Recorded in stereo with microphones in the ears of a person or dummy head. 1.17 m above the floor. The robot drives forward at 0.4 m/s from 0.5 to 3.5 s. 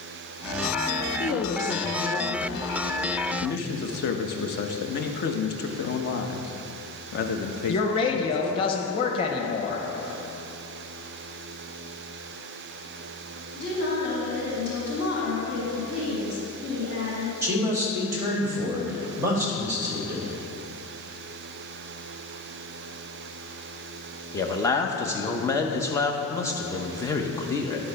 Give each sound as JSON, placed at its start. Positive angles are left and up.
{"t": 1.2, "sound": "a woman speaking", "side_deg": 45, "distance_m": 0.6}
{"t": 3.3, "sound": "a man speaking", "side_deg": 60, "distance_m": 0.8}
{"t": 7.7, "sound": "a man speaking", "side_deg": 30, "distance_m": 1.1}
{"t": 13.6, "sound": "a woman speaking", "side_deg": 70, "distance_m": 2.5}
{"t": 17.4, "sound": "a man speaking", "side_deg": -15, "distance_m": 1.8}
{"t": 24.3, "sound": "a man speaking", "side_deg": 15, "distance_m": 0.7}